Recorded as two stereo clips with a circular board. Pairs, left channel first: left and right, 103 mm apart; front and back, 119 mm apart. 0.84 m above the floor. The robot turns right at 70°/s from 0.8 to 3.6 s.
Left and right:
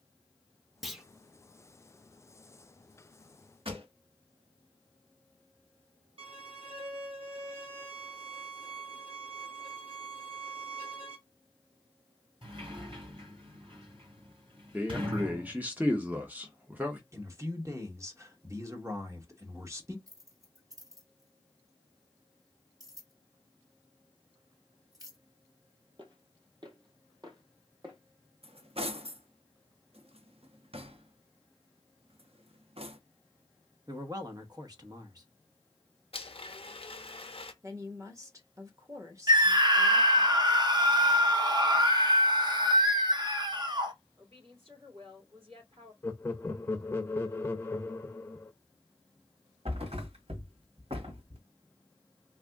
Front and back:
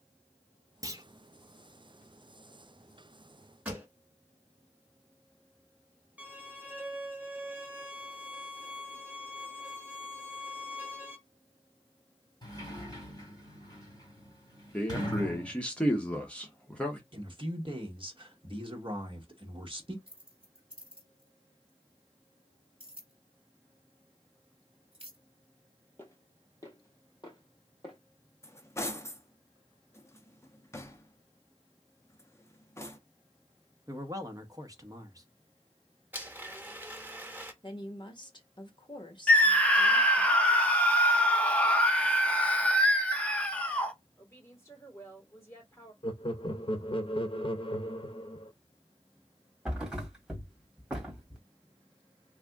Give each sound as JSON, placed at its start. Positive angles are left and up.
{"t": 0.8, "sound": "a clunk", "azimuth_deg": -175, "distance_m": 0.6}
{"t": 3.6, "sound": "a pop", "azimuth_deg": -100, "distance_m": 1.7}
{"t": 6.2, "sound": "a violin", "azimuth_deg": -105, "distance_m": 1.2}
{"t": 12.4, "sound": "a sliding door", "azimuth_deg": -55, "distance_m": 2.0}
{"t": 14.7, "sound": "a man speaking", "azimuth_deg": -60, "distance_m": 0.9}
{"t": 17.1, "sound": "a man speaking", "azimuth_deg": -145, "distance_m": 1.1}
{"t": 20.1, "sound": "keys jangling", "azimuth_deg": -145, "distance_m": 1.5}
{"t": 26.0, "sound": "footsteps", "azimuth_deg": -65, "distance_m": 1.5}
{"t": 28.4, "sound": "cutlery clinking", "azimuth_deg": -65, "distance_m": 0.6}
{"t": 33.9, "sound": "a man speaking", "azimuth_deg": -125, "distance_m": 0.9}
{"t": 36.1, "sound": "a blender", "azimuth_deg": 105, "distance_m": 0.6}
{"t": 37.6, "sound": "a woman speaking", "azimuth_deg": -40, "distance_m": 1.1}
{"t": 39.3, "sound": "a scream", "azimuth_deg": -75, "distance_m": 0.9}
{"t": 44.2, "sound": "a woman speaking", "azimuth_deg": -70, "distance_m": 2.5}
{"t": 46.0, "sound": "laughter", "azimuth_deg": 25, "distance_m": 0.5}
{"t": 49.6, "sound": "a thud", "azimuth_deg": -95, "distance_m": 1.9}